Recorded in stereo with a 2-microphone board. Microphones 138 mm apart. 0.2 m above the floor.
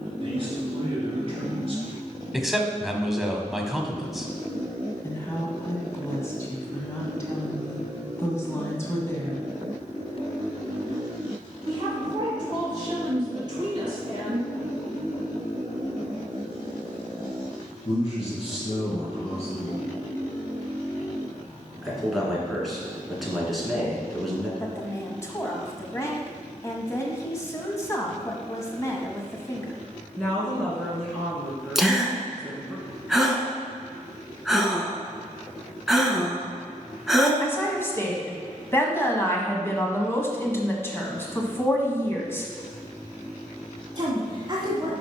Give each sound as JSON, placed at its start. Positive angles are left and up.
{"t": 0.2, "sound": "a man speaking", "side_deg": -40, "distance_m": 3.0}
{"t": 2.3, "sound": "a man speaking", "side_deg": 0, "distance_m": 1.0}
{"t": 5.0, "sound": "a woman speaking", "side_deg": 20, "distance_m": 1.6}
{"t": 11.6, "sound": "a woman speaking", "side_deg": -30, "distance_m": 3.5}
{"t": 17.9, "sound": "a man speaking", "side_deg": 45, "distance_m": 3.5}
{"t": 21.8, "sound": "a man speaking", "side_deg": 0, "distance_m": 3.0}
{"t": 24.6, "sound": "a woman speaking", "side_deg": 20, "distance_m": 1.2}
{"t": 30.2, "sound": "a woman speaking", "side_deg": 5, "distance_m": 2.5}
{"t": 31.8, "sound": "a gasp", "side_deg": 0, "distance_m": 1.3}
{"t": 37.4, "sound": "a woman speaking", "side_deg": 20, "distance_m": 1.4}
{"t": 44.0, "sound": "a woman speaking", "side_deg": -30, "distance_m": 1.7}